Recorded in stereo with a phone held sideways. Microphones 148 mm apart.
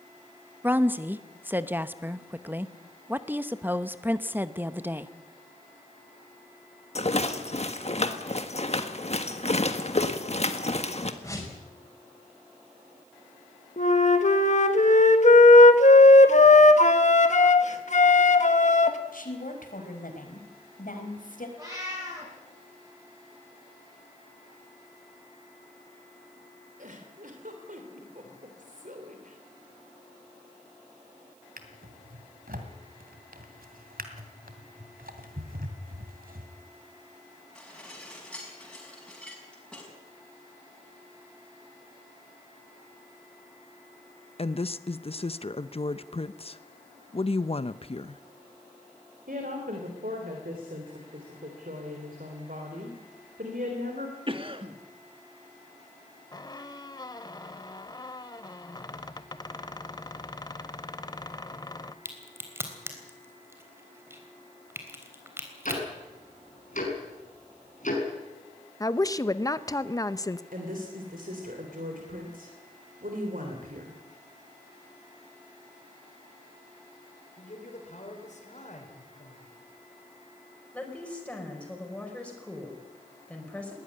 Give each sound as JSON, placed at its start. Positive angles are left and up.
{"t": 0.6, "sound": "a woman speaking", "side_deg": -15, "distance_m": 0.9}
{"t": 7.0, "sound": "a rattle", "side_deg": 45, "distance_m": 1.5}
{"t": 11.2, "sound": "a whoosh", "side_deg": 20, "distance_m": 5.0}
{"t": 13.8, "sound": "a flute", "side_deg": 55, "distance_m": 1.6}
{"t": 19.1, "sound": "a woman speaking", "side_deg": 70, "distance_m": 4.0}
{"t": 21.6, "sound": "a cat meowing", "side_deg": -25, "distance_m": 9.5}
{"t": 26.8, "sound": "a giggle", "side_deg": -65, "distance_m": 3.5}
{"t": 31.6, "sound": "a drawer", "side_deg": -80, "distance_m": 2.5}
{"t": 37.5, "sound": "dishes clattering", "side_deg": 5, "distance_m": 5.5}
{"t": 44.4, "sound": "a woman speaking", "side_deg": 40, "distance_m": 0.6}
{"t": 49.3, "sound": "a woman speaking", "side_deg": -75, "distance_m": 3.5}
{"t": 54.3, "sound": "a cough", "side_deg": -35, "distance_m": 1.9}
{"t": 56.3, "sound": "a squeak", "side_deg": 30, "distance_m": 0.8}
{"t": 62.0, "sound": "a crack", "side_deg": -15, "distance_m": 3.5}
{"t": 65.7, "sound": "ticking", "side_deg": 60, "distance_m": 5.5}
{"t": 68.8, "sound": "a woman speaking", "side_deg": 25, "distance_m": 0.8}
{"t": 70.5, "sound": "a woman speaking", "side_deg": -75, "distance_m": 3.5}
{"t": 77.4, "sound": "a man speaking", "side_deg": 55, "distance_m": 4.5}
{"t": 80.7, "sound": "a woman speaking", "side_deg": 10, "distance_m": 5.0}